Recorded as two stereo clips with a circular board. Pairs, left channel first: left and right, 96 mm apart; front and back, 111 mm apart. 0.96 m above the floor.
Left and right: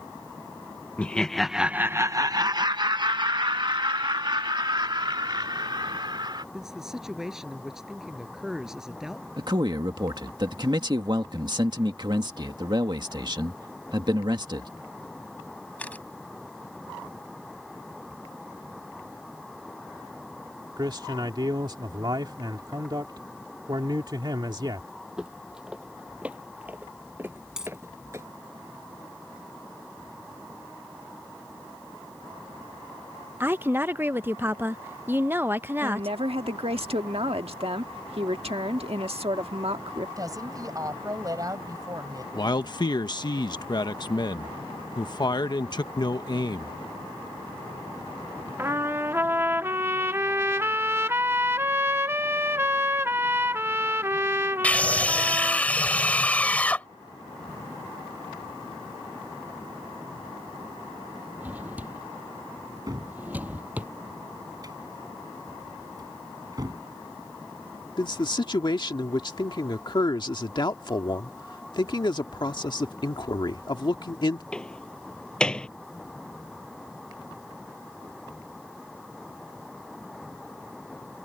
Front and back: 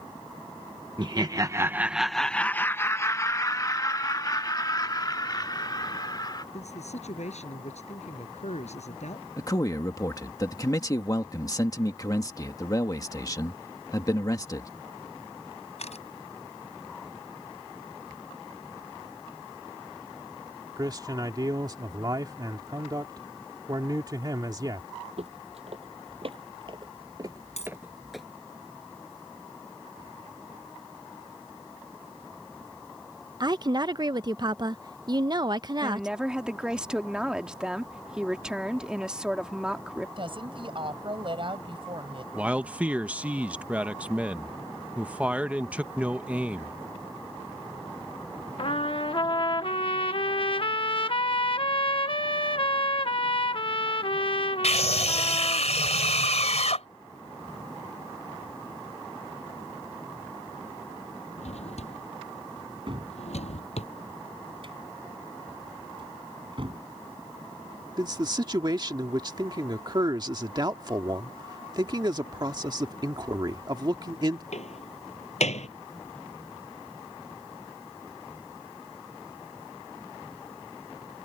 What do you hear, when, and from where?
1.0 s laughter: 160° left; by 6.4 s 50° right
6.5 s a man speaking: 5° right
9.4 s a man speaking: 55° right
15.8 s a camera shutter: 15° left
20.8 s a man speaking: 130° right
25.2 s footsteps: 170° right; by 28.3 s 80° right
27.6 s a dropped coin: 5° right
33.4 s a woman speaking: 150° right
35.8 s a woman speaking: 95° right
40.2 s a woman speaking: 140° right
42.3 s a man speaking: 105° left
48.6 s a trumpet: 25° right
54.6 s a scream: 15° left
61.4 s a drawer: 15° right
62.9 s a cupboard door: 140° right
68.0 s a man speaking: 130° left
74.5 s a door slam: 10° left